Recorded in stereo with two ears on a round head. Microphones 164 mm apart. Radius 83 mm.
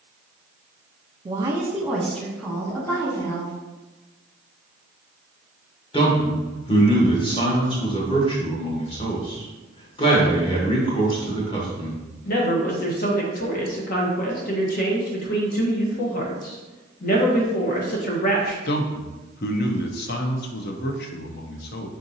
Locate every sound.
1.2 s a woman speaking: 25° right (ahead or behind), 0.6 m; by 3.5 s 20° left (ahead or behind), 1.8 m
5.9 s a man speaking: 25° left (ahead or behind), 1.1 m
12.2 s a man speaking: 50° left (ahead or behind), 1.0 m
18.7 s a man speaking: 60° left (ahead or behind), 0.6 m